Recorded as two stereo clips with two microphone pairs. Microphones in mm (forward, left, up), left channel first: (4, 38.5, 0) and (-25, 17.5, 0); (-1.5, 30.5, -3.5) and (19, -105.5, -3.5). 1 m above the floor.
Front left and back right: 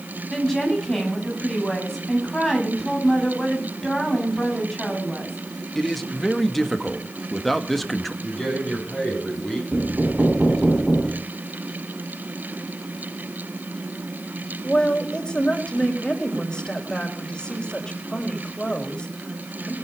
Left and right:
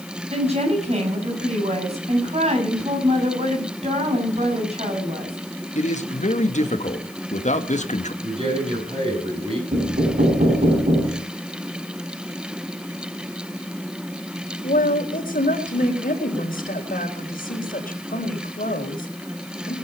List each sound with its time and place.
0.3 s a woman speaking: 40° right, 8 m
5.8 s a man speaking: 125° left, 2.0 m
8.2 s a man speaking: 35° right, 7 m
9.7 s knocking: 65° right, 8 m
14.6 s a woman speaking: 105° left, 4.5 m